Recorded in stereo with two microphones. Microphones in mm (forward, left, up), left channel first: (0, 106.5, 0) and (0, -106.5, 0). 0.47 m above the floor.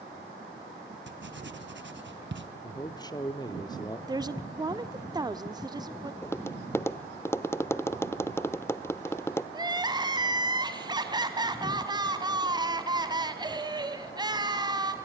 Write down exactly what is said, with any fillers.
Hold show images, yeah. There's a one in the thousands that doesn't work with me.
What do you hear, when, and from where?
1.1 s writing: 65° right (ahead or behind), 1.1 m
2.6 s a man speaking: 20° left (ahead or behind), 0.8 m
4.1 s a woman speaking: 20° right (ahead or behind), 1.1 m
6.2 s tapping: 10° left (ahead or behind), 0.7 m
9.5 s crying: 20° right (ahead or behind), 2.5 m